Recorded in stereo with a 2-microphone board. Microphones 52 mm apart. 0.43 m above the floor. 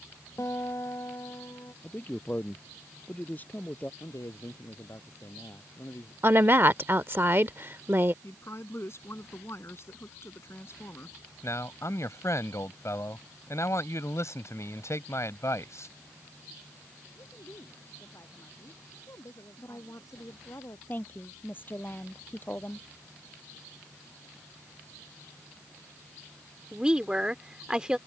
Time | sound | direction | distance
0.4 | a guitar | 70° left (ahead or behind) | ?
1.8 | a man speaking | 30° left (ahead or behind) | ?
4.0 | a man speaking | 85° left | ?
6.2 | a woman speaking | 45° right (ahead or behind) | ?
8.2 | a woman speaking | 55° left (ahead or behind) | ?
11.4 | a man speaking | 65° left (ahead or behind) | ?
17.1 | a woman speaking | 80° left | ?
19.6 | a woman speaking | 65° left (ahead or behind) | ?
20.9 | a woman speaking | 35° left (ahead or behind) | ?
26.7 | a woman speaking | 15° right (ahead or behind) | ?